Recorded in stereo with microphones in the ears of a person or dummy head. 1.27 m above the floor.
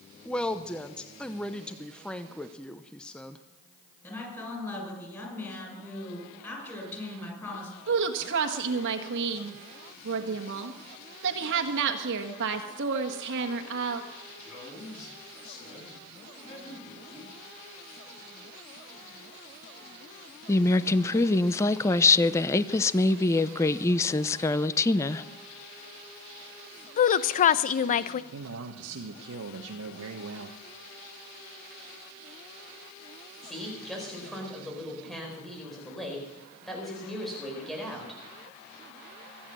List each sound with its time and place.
0.2 s a woman speaking: 5° left (ahead or behind), 0.7 m
4.0 s a woman speaking: 15° left (ahead or behind), 6.5 m
7.9 s a woman speaking: 60° right (ahead or behind), 1.6 m
14.4 s a man speaking: 35° left (ahead or behind), 9.5 m
20.5 s a woman speaking: 20° left (ahead or behind), 0.6 m
27.0 s a woman speaking: 40° left (ahead or behind), 0.6 m
28.3 s a man speaking: 75° right (ahead or behind), 1.3 m
33.4 s a woman speaking: centre (ahead or behind), 4.5 m